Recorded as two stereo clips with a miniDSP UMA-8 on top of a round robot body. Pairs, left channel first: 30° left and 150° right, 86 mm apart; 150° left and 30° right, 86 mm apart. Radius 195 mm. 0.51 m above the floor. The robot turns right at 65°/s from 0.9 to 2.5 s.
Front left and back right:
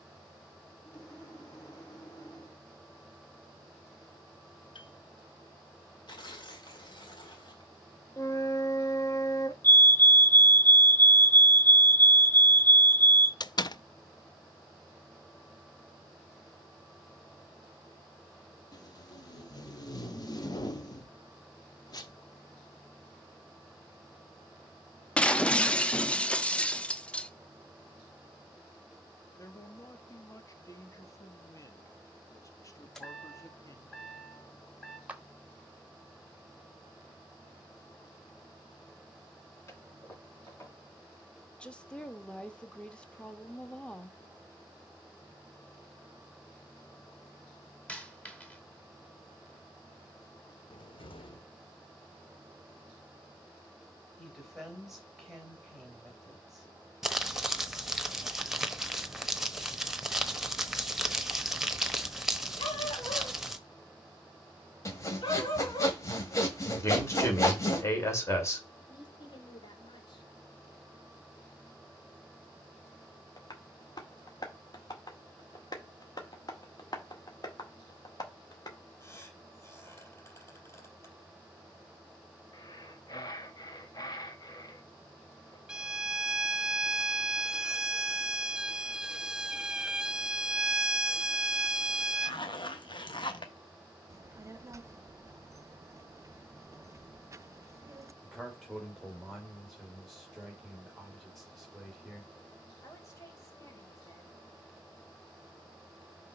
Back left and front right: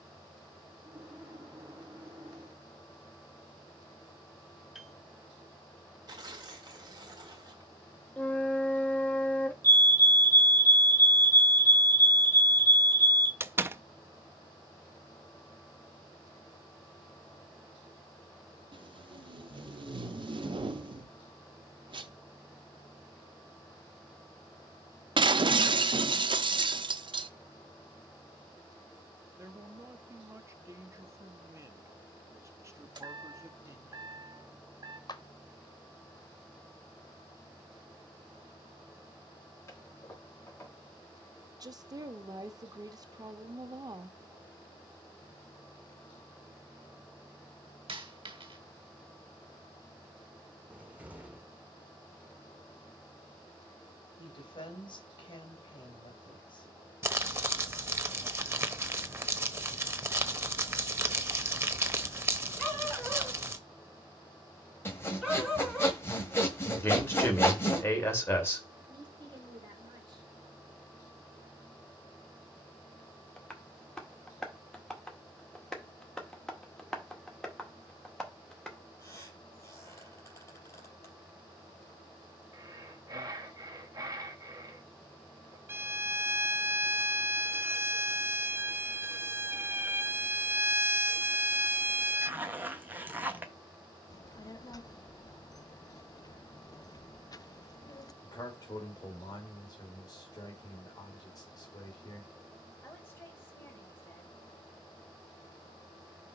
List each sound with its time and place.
4.8 s a piano: 55° left, 0.9 m
6.1 s tearing paper: 5° left, 1.8 m
8.2 s a flute: 75° left, 0.9 m
9.6 s a fire alarm: 20° right, 2.0 m
13.4 s a door slam: 25° left, 0.6 m
18.7 s tape being pulled: 10° right, 0.9 m
25.2 s breaking glass: 45° right, 0.7 m
29.4 s a man speaking: 5° left, 1.1 m
33.0 s a chime: 55° right, 1.6 m
35.1 s a clap: 140° left, 1.3 m
39.7 s a toilet flushing: 90° left, 3 m
41.6 s a woman speaking: 45° right, 1.2 m
47.9 s a dropped coin: 45° right, 1.7 m
50.7 s a cupboard door: 45° left, 1.2 m
54.2 s a woman speaking: 125° left, 3 m
57.0 s crumpling: 65° right, 1.3 m
62.6 s a dog barking: 60° left, 3 m
64.8 s sawing: 85° left, 1.6 m
66.8 s a man speaking: 85° left, 2.5 m
68.8 s a woman speaking: 10° left, 2.5 m
73.4 s tapping: 65° left, 2.0 m
79.0 s a squeak: 90° left, 4.5 m
82.5 s breathing: 5° left, 1.5 m
85.7 s a violin: 75° right, 0.6 m
92.2 s a zipper: 35° left, 1.3 m
94.1 s a child speaking: 170° left, 0.5 m
98.2 s a man speaking: 115° left, 2 m
102.8 s a woman speaking: 85° left, 3 m